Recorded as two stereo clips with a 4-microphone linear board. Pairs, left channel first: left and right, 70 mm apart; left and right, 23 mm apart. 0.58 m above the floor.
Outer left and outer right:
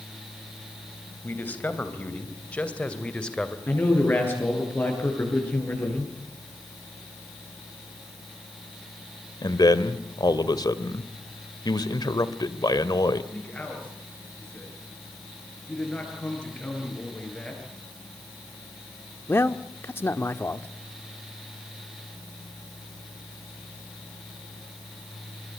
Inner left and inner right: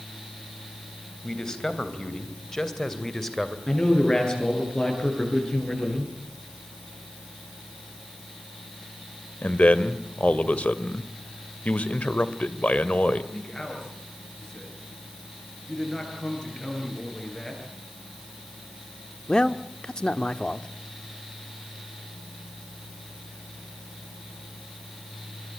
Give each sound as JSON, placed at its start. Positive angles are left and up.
{"t": 1.2, "sound": "a man speaking", "side_deg": 25, "distance_m": 3.5}
{"t": 3.7, "sound": "a man speaking", "side_deg": 30, "distance_m": 8.0}
{"t": 9.4, "sound": "a man speaking", "side_deg": 70, "distance_m": 1.9}
{"t": 13.3, "sound": "a man speaking", "side_deg": 20, "distance_m": 9.5}
{"t": 19.3, "sound": "a man speaking", "side_deg": 35, "distance_m": 1.2}